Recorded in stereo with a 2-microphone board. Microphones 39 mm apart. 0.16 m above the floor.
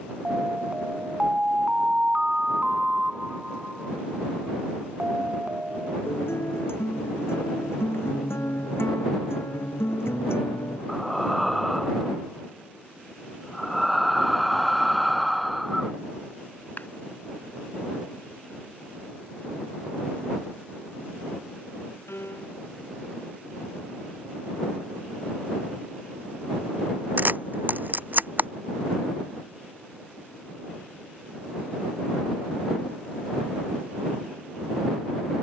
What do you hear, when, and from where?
0.2 s an alarm: 30° right (ahead or behind)
6.1 s a guitar: 85° left
10.9 s breathing: centre (ahead or behind)
16.8 s a clap: 50° left (ahead or behind)
22.1 s a piano: 80° left
27.2 s a camera shutter: 45° right (ahead or behind)